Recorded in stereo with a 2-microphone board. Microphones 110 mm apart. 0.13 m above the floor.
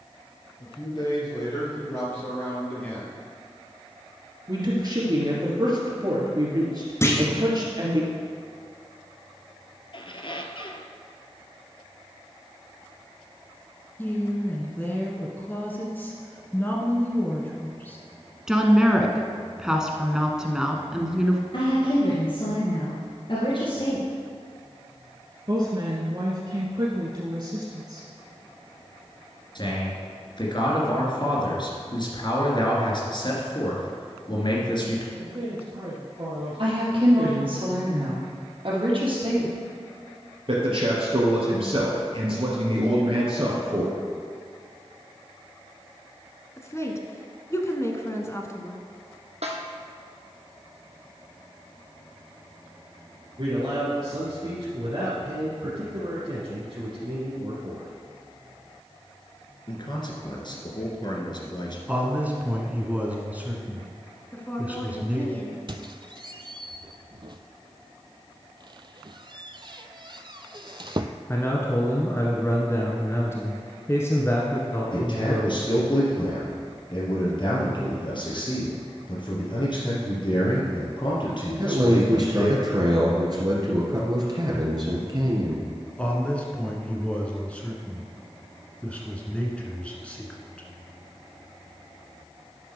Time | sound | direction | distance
0.6 | a man speaking | 40° left (ahead or behind) | 3.5 m
4.5 | a woman speaking | 40° right (ahead or behind) | 3 m
7.0 | a clunk | 25° left (ahead or behind) | 1.7 m
9.9 | a squeak | 50° left (ahead or behind) | 0.9 m
14.0 | a woman speaking | 15° left (ahead or behind) | 1.3 m
18.5 | a woman speaking | 5° right (ahead or behind) | 1.1 m
21.5 | a woman speaking | 55° left (ahead or behind) | 2.5 m
25.5 | a woman speaking | 40° right (ahead or behind) | 1.4 m
29.6 | a man speaking | 45° left (ahead or behind) | 2.5 m
35.1 | a man speaking | 60° right (ahead or behind) | 3 m
36.6 | a woman speaking | 50° right (ahead or behind) | 3.5 m
40.5 | a man speaking | 55° right (ahead or behind) | 2.5 m
46.6 | a woman speaking | 25° left (ahead or behind) | 1.2 m
49.4 | a snare drum | 80° right | 1.5 m
53.4 | a man speaking | 50° right (ahead or behind) | 2.5 m
59.7 | a man speaking | 45° left (ahead or behind) | 1.8 m
61.9 | a man speaking | 15° right (ahead or behind) | 1.5 m
64.3 | a woman speaking | 15° left (ahead or behind) | 1.3 m
65.7 | a squeak | 45° right (ahead or behind) | 0.6 m
71.3 | a man speaking | 25° left (ahead or behind) | 1.3 m
74.9 | a man speaking | 45° left (ahead or behind) | 4 m
81.6 | a man speaking | 40° right (ahead or behind) | 1.9 m
86.0 | a man speaking | 10° left (ahead or behind) | 1.7 m